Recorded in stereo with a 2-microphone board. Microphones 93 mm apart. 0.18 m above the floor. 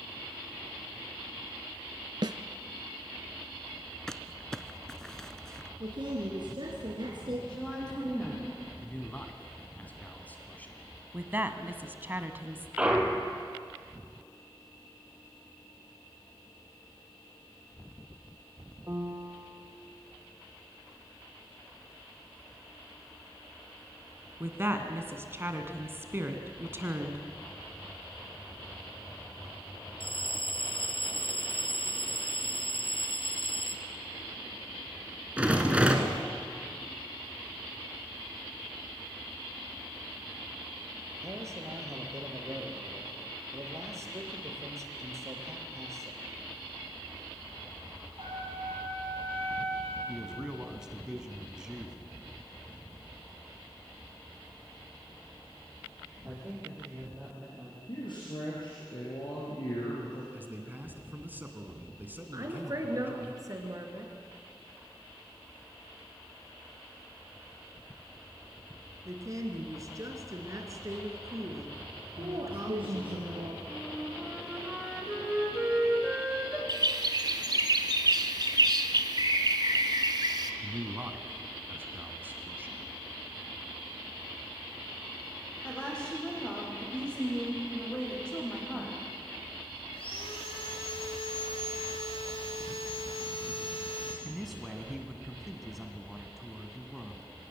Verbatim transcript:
Okay, ladies first, the next stage July twenty-ninth. You like? asked Alice, flushing. With that, Missus Chatterton's... With that, Missus Chatterton's spirit returned. Harris and I had a bit of a road, but at last split the difference and so half past seven. He has realized the vision of his youth. I think that they have not met on you stretched a long year. As they passed from the supper room, they suddenly I'm afraid not, said Margaret. The candy was just in that state of cooling when the conversation came. New life, as Alice flushed. At last she went off, abusing me in a way that chilled my heart. In this way, he would complete his underwater tour of the world.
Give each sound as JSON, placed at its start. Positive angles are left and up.
{"t": 2.2, "sound": "a snare drum", "side_deg": -55, "distance_m": 0.7}
{"t": 4.1, "sound": "crumpling", "side_deg": 5, "distance_m": 0.5}
{"t": 5.8, "sound": "a woman speaking", "side_deg": -60, "distance_m": 2.5}
{"t": 7.5, "sound": "a woman speaking", "side_deg": 5, "distance_m": 8.5}
{"t": 8.8, "sound": "a man speaking", "side_deg": 20, "distance_m": 1.4}
{"t": 11.1, "sound": "a woman speaking", "side_deg": -20, "distance_m": 1.0}
{"t": 12.8, "sound": "a clunk", "side_deg": -10, "distance_m": 2.0}
{"t": 18.9, "sound": "a piano", "side_deg": -30, "distance_m": 1.9}
{"t": 24.4, "sound": "a woman speaking", "side_deg": -25, "distance_m": 1.7}
{"t": 30.0, "sound": "a bell", "side_deg": 75, "distance_m": 1.4}
{"t": 35.4, "sound": "a rattle", "side_deg": -15, "distance_m": 1.7}
{"t": 41.2, "sound": "a man speaking", "side_deg": -30, "distance_m": 3.5}
{"t": 48.2, "sound": "a trumpet", "side_deg": -75, "distance_m": 5.0}
{"t": 50.1, "sound": "a man speaking", "side_deg": -5, "distance_m": 1.5}
{"t": 56.2, "sound": "a man speaking", "side_deg": -15, "distance_m": 5.5}
{"t": 57.9, "sound": "a man speaking", "side_deg": 55, "distance_m": 4.0}
{"t": 60.3, "sound": "a man speaking", "side_deg": -20, "distance_m": 1.9}
{"t": 62.3, "sound": "a woman speaking", "side_deg": -40, "distance_m": 3.0}
{"t": 69.0, "sound": "a woman speaking", "side_deg": -35, "distance_m": 2.5}
{"t": 72.2, "sound": "a woman speaking", "side_deg": -70, "distance_m": 3.5}
{"t": 73.7, "sound": "a flute", "side_deg": -5, "distance_m": 4.0}
{"t": 76.7, "sound": "a bird", "side_deg": -50, "distance_m": 1.2}
{"t": 80.6, "sound": "a man speaking", "side_deg": -20, "distance_m": 1.4}
{"t": 85.6, "sound": "a woman speaking", "side_deg": 10, "distance_m": 8.0}
{"t": 89.9, "sound": "sawing", "side_deg": 80, "distance_m": 3.0}
{"t": 94.2, "sound": "a man speaking", "side_deg": 0, "distance_m": 1.5}